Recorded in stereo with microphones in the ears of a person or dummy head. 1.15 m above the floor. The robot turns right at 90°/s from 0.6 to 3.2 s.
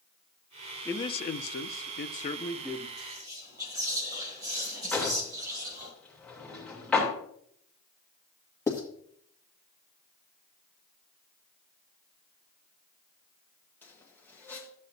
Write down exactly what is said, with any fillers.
In this instance, it certainly did.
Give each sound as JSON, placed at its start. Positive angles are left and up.
{"t": 0.8, "sound": "a man speaking", "azimuth_deg": 10, "distance_m": 0.5}
{"t": 3.0, "sound": "whispering", "side_deg": 0, "distance_m": 6.5}
{"t": 4.9, "sound": "a drawer", "side_deg": 10, "distance_m": 3.0}
{"t": 8.7, "sound": "writing", "side_deg": 20, "distance_m": 1.8}
{"t": 13.8, "sound": "a squeak", "side_deg": 15, "distance_m": 1.2}